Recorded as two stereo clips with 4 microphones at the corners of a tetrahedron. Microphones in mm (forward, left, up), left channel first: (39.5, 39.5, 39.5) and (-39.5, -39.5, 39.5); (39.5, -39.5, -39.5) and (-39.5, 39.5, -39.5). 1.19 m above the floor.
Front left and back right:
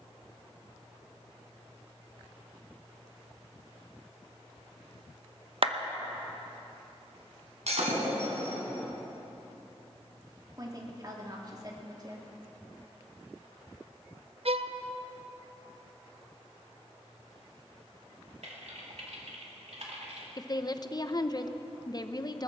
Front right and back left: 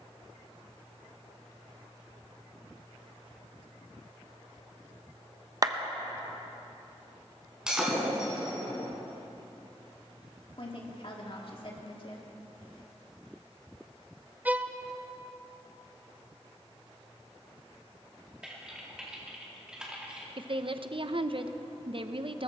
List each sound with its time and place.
5.6 s a clap: 165° right, 0.9 m
7.7 s breaking glass: 140° right, 4 m
10.6 s a woman speaking: 80° right, 2.5 m
14.4 s a violin: 150° right, 0.6 m
18.4 s typing on a keyboard: 140° right, 2.5 m
20.4 s a woman speaking: 95° left, 0.7 m